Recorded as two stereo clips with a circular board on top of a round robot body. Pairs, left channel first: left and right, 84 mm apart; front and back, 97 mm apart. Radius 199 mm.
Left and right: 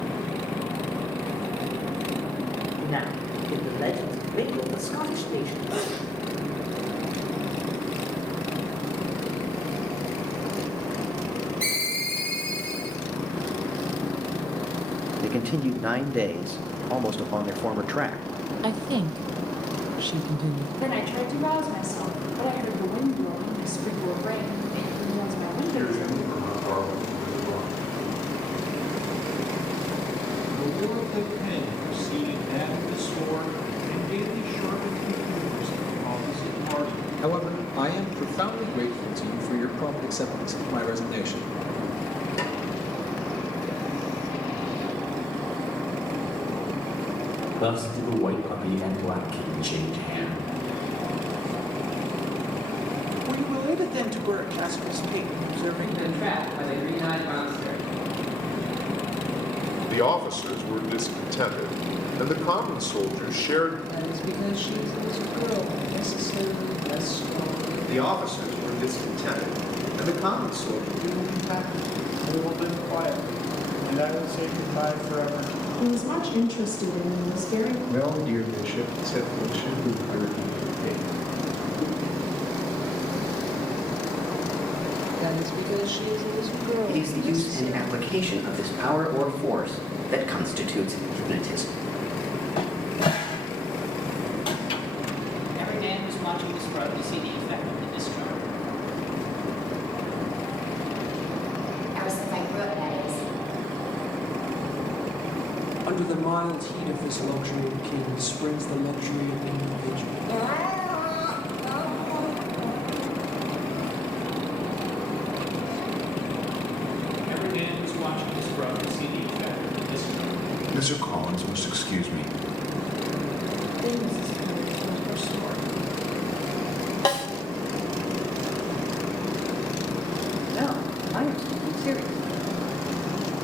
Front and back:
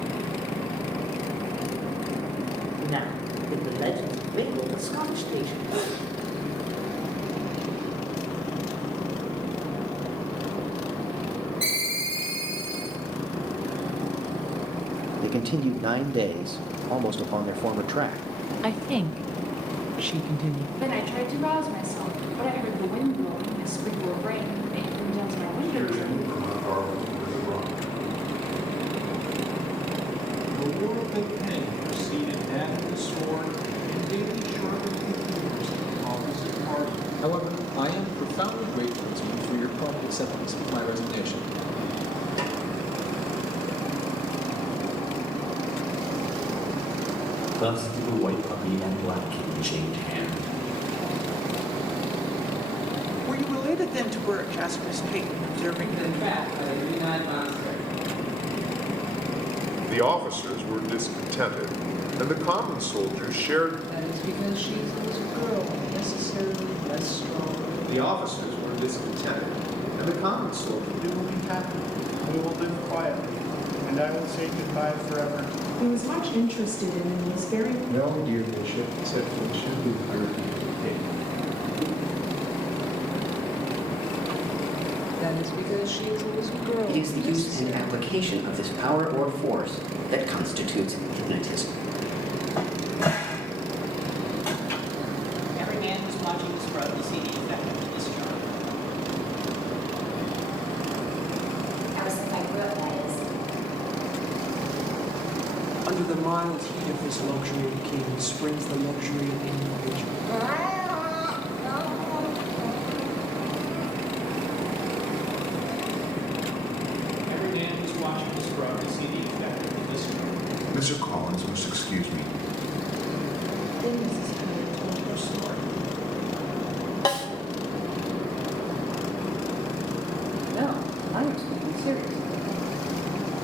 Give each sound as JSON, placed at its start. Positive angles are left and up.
{"t": 2.8, "sound": "a man speaking", "azimuth_deg": 140, "distance_m": 1.8}
{"t": 5.7, "sound": "a sneeze", "azimuth_deg": 180, "distance_m": 3.0}
{"t": 11.6, "sound": "a ringtone", "azimuth_deg": 155, "distance_m": 3.0}
{"t": 15.2, "sound": "a man speaking", "azimuth_deg": -160, "distance_m": 0.7}
{"t": 18.6, "sound": "a woman speaking", "azimuth_deg": -100, "distance_m": 0.5}
{"t": 20.8, "sound": "a woman speaking", "azimuth_deg": 105, "distance_m": 2.5}
{"t": 25.6, "sound": "a man speaking", "azimuth_deg": 110, "distance_m": 3.5}
{"t": 30.5, "sound": "a man speaking", "azimuth_deg": 85, "distance_m": 4.0}
{"t": 37.2, "sound": "a man speaking", "azimuth_deg": 45, "distance_m": 1.0}
{"t": 42.4, "sound": "a snare drum", "azimuth_deg": 135, "distance_m": 1.6}
{"t": 47.6, "sound": "a man speaking", "azimuth_deg": 85, "distance_m": 3.0}
{"t": 53.3, "sound": "a woman speaking", "azimuth_deg": -90, "distance_m": 1.2}
{"t": 55.8, "sound": "a man speaking", "azimuth_deg": 155, "distance_m": 5.5}
{"t": 59.9, "sound": "a man speaking", "azimuth_deg": 115, "distance_m": 1.2}
{"t": 63.9, "sound": "a woman speaking", "azimuth_deg": 105, "distance_m": 1.1}
{"t": 67.9, "sound": "a man speaking", "azimuth_deg": 175, "distance_m": 2.5}
{"t": 71.0, "sound": "a man speaking", "azimuth_deg": 95, "distance_m": 3.0}
{"t": 75.8, "sound": "a woman speaking", "azimuth_deg": 105, "distance_m": 3.0}
{"t": 77.9, "sound": "a man speaking", "azimuth_deg": 170, "distance_m": 2.5}
{"t": 80.1, "sound": "a man speaking", "azimuth_deg": 105, "distance_m": 1.7}
{"t": 85.2, "sound": "a woman speaking", "azimuth_deg": -55, "distance_m": 1.0}
{"t": 86.9, "sound": "a man speaking", "azimuth_deg": -155, "distance_m": 1.3}
{"t": 92.6, "sound": "a cupboard door", "azimuth_deg": 65, "distance_m": 0.6}
{"t": 95.6, "sound": "a man speaking", "azimuth_deg": 120, "distance_m": 5.0}
{"t": 102.0, "sound": "a woman speaking", "azimuth_deg": 180, "distance_m": 5.0}
{"t": 105.9, "sound": "a woman speaking", "azimuth_deg": 100, "distance_m": 1.3}
{"t": 110.3, "sound": "crying", "azimuth_deg": 100, "distance_m": 0.8}
{"t": 117.3, "sound": "a man speaking", "azimuth_deg": 150, "distance_m": 4.0}
{"t": 120.7, "sound": "a man speaking", "azimuth_deg": 55, "distance_m": 1.5}
{"t": 123.8, "sound": "a woman speaking", "azimuth_deg": 120, "distance_m": 3.5}
{"t": 127.0, "sound": "a snare drum", "azimuth_deg": 50, "distance_m": 0.7}
{"t": 130.5, "sound": "a man speaking", "azimuth_deg": 160, "distance_m": 0.9}